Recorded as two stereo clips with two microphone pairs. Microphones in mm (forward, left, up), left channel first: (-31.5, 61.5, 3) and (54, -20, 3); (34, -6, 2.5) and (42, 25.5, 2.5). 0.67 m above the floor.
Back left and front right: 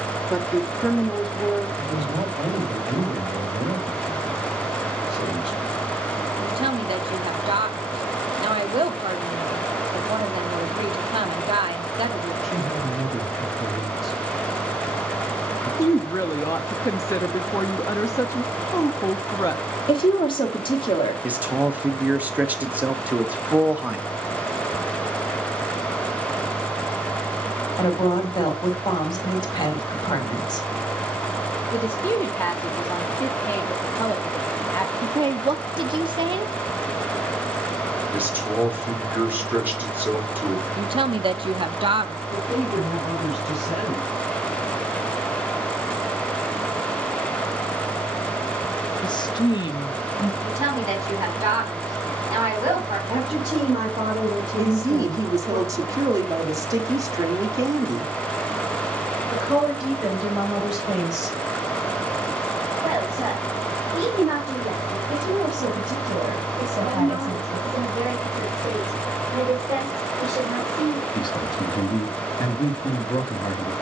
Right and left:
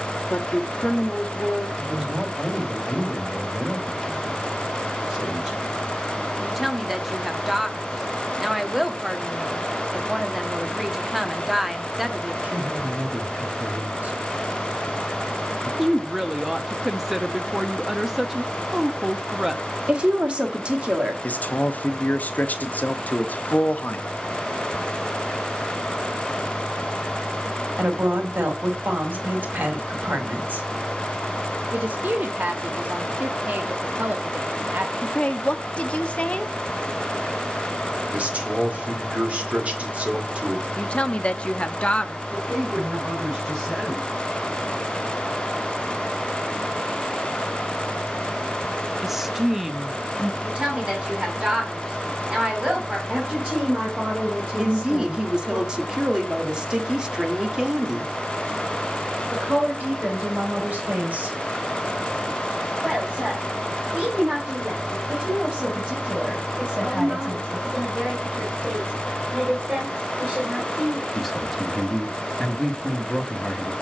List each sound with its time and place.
0.3 s a woman speaking: 135° right, 1.3 m
1.8 s a man speaking: 5° right, 3 m
6.4 s a woman speaking: 10° right, 0.9 m
12.4 s a man speaking: 45° left, 1.5 m
15.8 s a woman speaking: 140° left, 0.6 m
19.9 s a woman speaking: 115° left, 1.6 m
21.2 s a man speaking: 120° right, 0.9 m
27.8 s a woman speaking: 85° left, 2 m
31.7 s a woman speaking: 65° left, 0.8 m
35.0 s a woman speaking: 70° right, 0.8 m
38.1 s a man speaking: 30° left, 2.5 m
40.8 s a woman speaking: 65° right, 0.7 m
42.3 s a man speaking: 20° right, 5 m
49.0 s a woman speaking: 150° left, 0.7 m
50.4 s a woman speaking: 10° left, 6 m
53.1 s a woman speaking: 10° left, 4.5 m
54.6 s a woman speaking: 15° left, 1.5 m
59.3 s a woman speaking: 35° left, 3.5 m
62.8 s a woman speaking: 25° left, 3.5 m
65.1 s a woman speaking: 10° left, 4.5 m
66.6 s a woman speaking: 15° left, 2.5 m
71.1 s a man speaking: 170° left, 1.6 m